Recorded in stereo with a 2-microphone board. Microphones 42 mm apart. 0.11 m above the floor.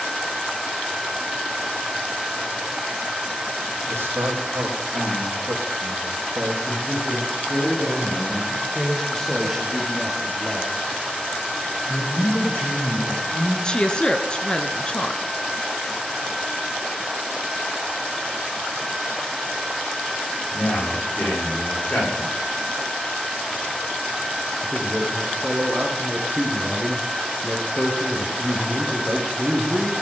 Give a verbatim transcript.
Cycle and football. So if you can build on them, here's the social good method left. She asserts rather than charm. Now let's get into the discussion. Follow up and let's keep writing. Let's go through the few news about Tuesday.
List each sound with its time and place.
3.9 s a man speaking: 70° right (ahead or behind), 4.5 m
6.6 s a man speaking: 75° left (ahead or behind), 7.5 m
8.7 s a man speaking: 10° left (ahead or behind), 4.5 m
11.9 s a man speaking: 45° left (ahead or behind), 8 m
13.6 s a woman speaking: 20° left (ahead or behind), 1.1 m
20.5 s a man speaking: 45° left (ahead or behind), 9 m
24.6 s a man speaking: 25° right (ahead or behind), 3 m